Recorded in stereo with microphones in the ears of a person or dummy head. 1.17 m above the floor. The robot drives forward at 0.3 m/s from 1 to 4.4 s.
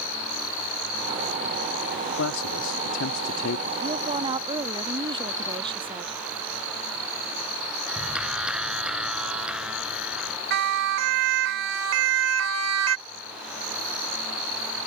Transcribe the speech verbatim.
Placidus attempts to take... You're going out earlier than usual today, she said.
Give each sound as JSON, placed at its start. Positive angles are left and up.
{"t": 2.1, "sound": "a man speaking", "side_deg": 75}
{"t": 3.8, "sound": "a woman speaking", "side_deg": -35}
{"t": 7.9, "sound": "a clap", "side_deg": -10}
{"t": 10.5, "sound": "a siren", "side_deg": -70}